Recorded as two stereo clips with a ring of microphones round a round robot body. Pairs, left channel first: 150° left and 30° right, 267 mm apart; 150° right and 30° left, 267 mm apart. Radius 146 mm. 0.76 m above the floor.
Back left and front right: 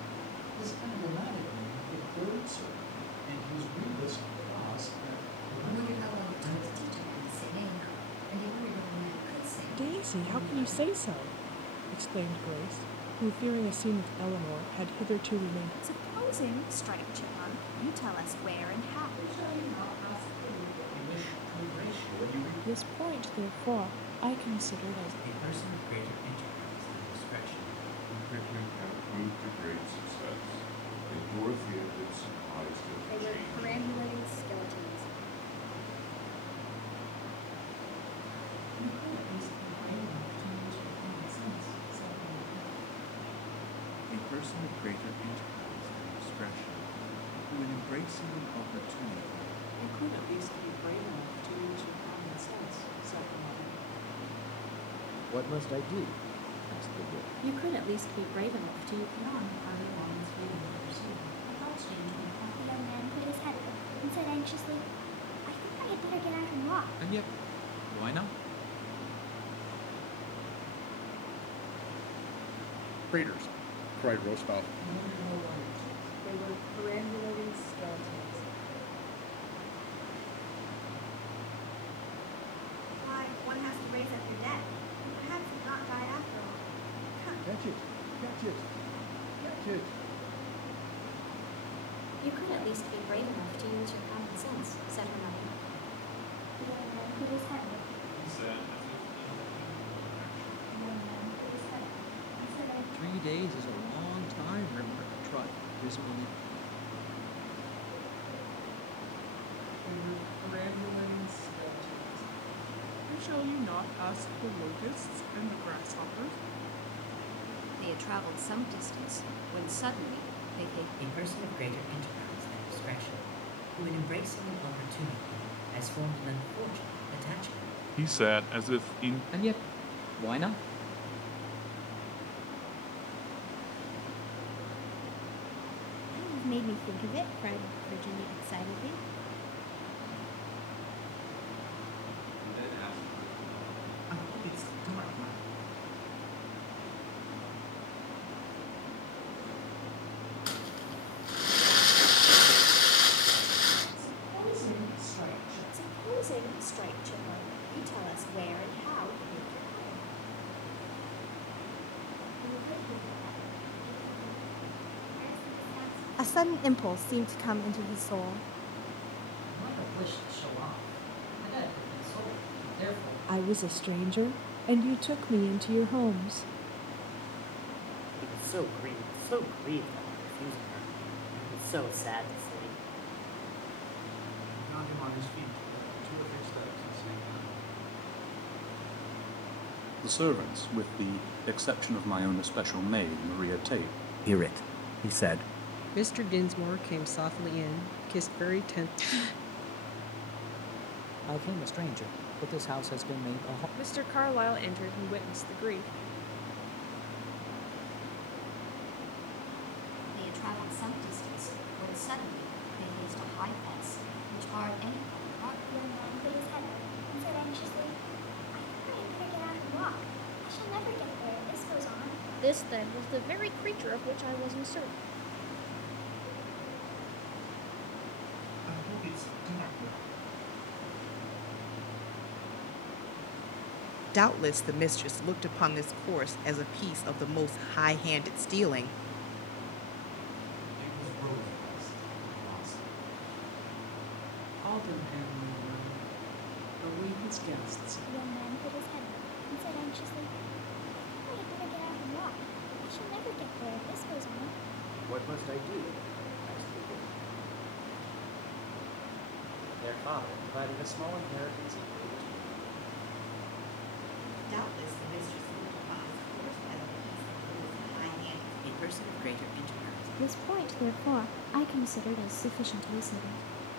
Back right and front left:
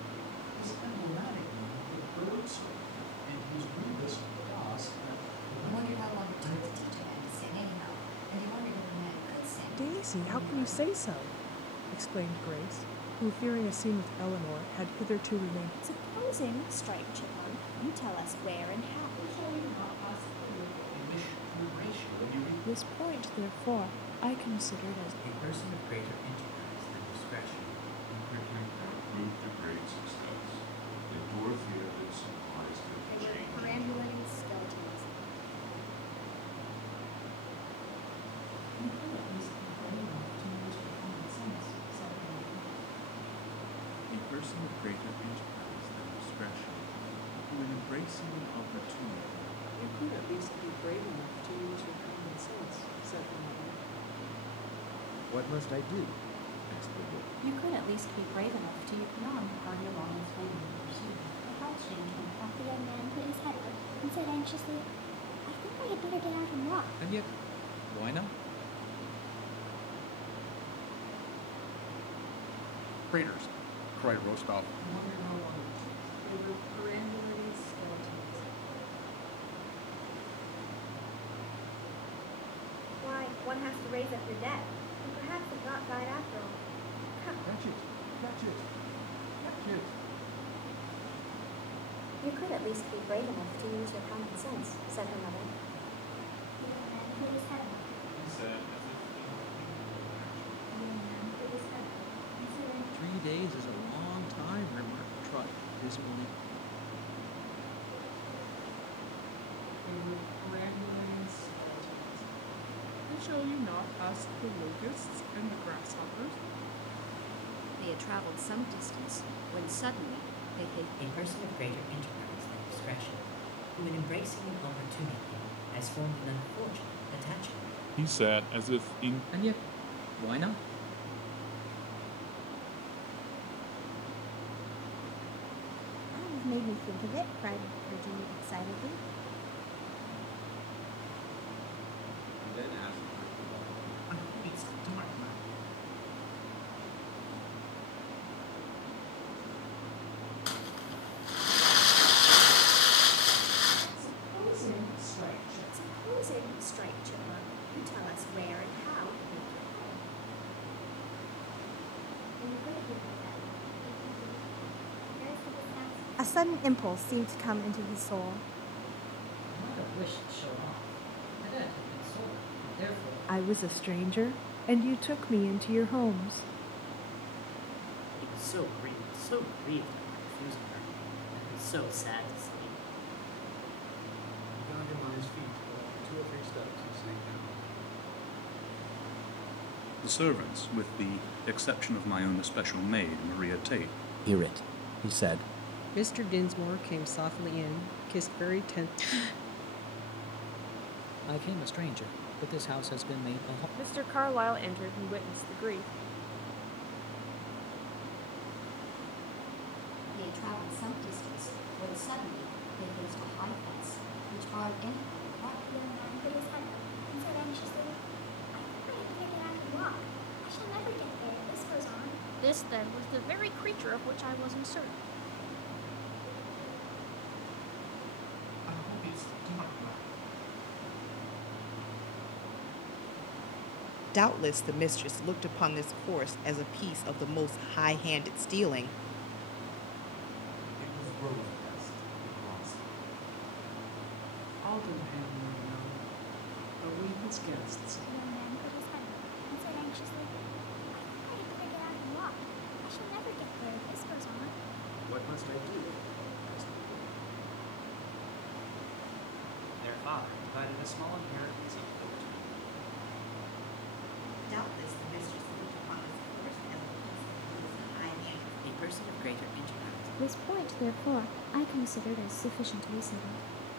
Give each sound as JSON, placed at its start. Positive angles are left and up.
{"t": 0.6, "sound": "a man speaking", "azimuth_deg": 50, "distance_m": 6.0}
{"t": 5.7, "sound": "a woman speaking", "azimuth_deg": 25, "distance_m": 5.0}
{"t": 9.8, "sound": "a woman speaking", "azimuth_deg": -80, "distance_m": 0.5}
{"t": 15.8, "sound": "a woman speaking", "azimuth_deg": 150, "distance_m": 1.6}
{"t": 19.2, "sound": "a woman speaking", "azimuth_deg": -80, "distance_m": 8.5}
{"t": 20.9, "sound": "a man speaking", "azimuth_deg": 20, "distance_m": 4.0}
{"t": 22.6, "sound": "a woman speaking", "azimuth_deg": -95, "distance_m": 0.8}
{"t": 25.2, "sound": "a man speaking", "azimuth_deg": 160, "distance_m": 4.0}
{"t": 28.1, "sound": "a man speaking", "azimuth_deg": 50, "distance_m": 6.5}
{"t": 33.1, "sound": "a woman speaking", "azimuth_deg": -160, "distance_m": 1.9}
{"t": 38.8, "sound": "a woman speaking", "azimuth_deg": -75, "distance_m": 6.0}
{"t": 44.1, "sound": "a man speaking", "azimuth_deg": -170, "distance_m": 1.2}
{"t": 49.8, "sound": "a woman speaking", "azimuth_deg": 155, "distance_m": 2.5}
{"t": 55.3, "sound": "a man speaking", "azimuth_deg": -145, "distance_m": 0.7}
{"t": 57.4, "sound": "a woman speaking", "azimuth_deg": 20, "distance_m": 1.9}
{"t": 59.2, "sound": "a woman speaking", "azimuth_deg": -65, "distance_m": 6.5}
{"t": 62.6, "sound": "a woman speaking", "azimuth_deg": -40, "distance_m": 2.5}
{"t": 67.0, "sound": "a man speaking", "azimuth_deg": 160, "distance_m": 1.1}
{"t": 73.1, "sound": "a man speaking", "azimuth_deg": -155, "distance_m": 1.2}
{"t": 74.8, "sound": "a woman speaking", "azimuth_deg": 25, "distance_m": 4.5}
{"t": 76.2, "sound": "a woman speaking", "azimuth_deg": 70, "distance_m": 4.5}
{"t": 83.0, "sound": "a woman speaking", "azimuth_deg": -55, "distance_m": 4.0}
{"t": 87.4, "sound": "a man speaking", "azimuth_deg": 30, "distance_m": 1.1}
{"t": 92.2, "sound": "a woman speaking", "azimuth_deg": 110, "distance_m": 2.5}
{"t": 96.6, "sound": "a woman speaking", "azimuth_deg": 50, "distance_m": 8.5}
{"t": 98.2, "sound": "a man speaking", "azimuth_deg": 155, "distance_m": 5.0}
{"t": 100.7, "sound": "a woman speaking", "azimuth_deg": -25, "distance_m": 8.0}
{"t": 102.9, "sound": "a woman speaking", "azimuth_deg": -175, "distance_m": 0.9}
{"t": 109.8, "sound": "a woman speaking", "azimuth_deg": 20, "distance_m": 4.5}
{"t": 113.1, "sound": "a woman speaking", "azimuth_deg": -5, "distance_m": 1.3}
{"t": 117.8, "sound": "a woman speaking", "azimuth_deg": -5, "distance_m": 1.2}
{"t": 121.0, "sound": "a man speaking", "azimuth_deg": -90, "distance_m": 3.0}
{"t": 128.0, "sound": "a man speaking", "azimuth_deg": 50, "distance_m": 0.6}
{"t": 129.3, "sound": "a man speaking", "azimuth_deg": 65, "distance_m": 1.2}
{"t": 136.1, "sound": "a woman speaking", "azimuth_deg": 105, "distance_m": 1.0}
{"t": 142.4, "sound": "a man speaking", "azimuth_deg": -40, "distance_m": 10.0}
{"t": 144.1, "sound": "a man speaking", "azimuth_deg": -110, "distance_m": 8.0}
{"t": 150.5, "sound": "crumpling", "azimuth_deg": -150, "distance_m": 3.5}
{"t": 154.0, "sound": "a woman speaking", "azimuth_deg": -10, "distance_m": 5.5}
{"t": 155.7, "sound": "a woman speaking", "azimuth_deg": 85, "distance_m": 3.0}
{"t": 162.4, "sound": "a woman speaking", "azimuth_deg": -55, "distance_m": 9.5}
{"t": 166.2, "sound": "a woman speaking", "azimuth_deg": 95, "distance_m": 0.5}
{"t": 169.5, "sound": "a man speaking", "azimuth_deg": -30, "distance_m": 10.0}
{"t": 173.3, "sound": "a woman speaking", "azimuth_deg": -75, "distance_m": 0.8}
{"t": 178.2, "sound": "a man speaking", "azimuth_deg": -115, "distance_m": 2.5}
{"t": 184.6, "sound": "a man speaking", "azimuth_deg": -20, "distance_m": 3.5}
{"t": 190.0, "sound": "a man speaking", "azimuth_deg": -105, "distance_m": 1.2}
{"t": 194.3, "sound": "a man speaking", "azimuth_deg": 80, "distance_m": 0.6}
{"t": 195.9, "sound": "a woman speaking", "azimuth_deg": 175, "distance_m": 0.6}
{"t": 199.0, "sound": "a gasp", "azimuth_deg": 170, "distance_m": 1.3}
{"t": 201.3, "sound": "a man speaking", "azimuth_deg": -140, "distance_m": 0.5}
{"t": 203.8, "sound": "a woman speaking", "azimuth_deg": 110, "distance_m": 0.6}
{"t": 210.2, "sound": "a woman speaking", "azimuth_deg": 135, "distance_m": 6.0}
{"t": 215.7, "sound": "a woman speaking", "azimuth_deg": 170, "distance_m": 5.0}
{"t": 222.4, "sound": "a woman speaking", "azimuth_deg": 30, "distance_m": 0.8}
{"t": 228.7, "sound": "a man speaking", "azimuth_deg": 30, "distance_m": 9.0}
{"t": 234.1, "sound": "a woman speaking", "azimuth_deg": 165, "distance_m": 0.6}
{"t": 240.8, "sound": "a man speaking", "azimuth_deg": -50, "distance_m": 6.5}
{"t": 244.6, "sound": "a woman speaking", "azimuth_deg": 5, "distance_m": 1.8}
{"t": 248.1, "sound": "a woman speaking", "azimuth_deg": -145, "distance_m": 1.1}
{"t": 255.1, "sound": "a man speaking", "azimuth_deg": -115, "distance_m": 2.5}
{"t": 259.8, "sound": "a man speaking", "azimuth_deg": 45, "distance_m": 4.0}
{"t": 264.5, "sound": "a woman speaking", "azimuth_deg": -95, "distance_m": 7.0}
{"t": 268.6, "sound": "a man speaking", "azimuth_deg": 180, "distance_m": 1.7}
{"t": 270.2, "sound": "a woman speaking", "azimuth_deg": 165, "distance_m": 0.7}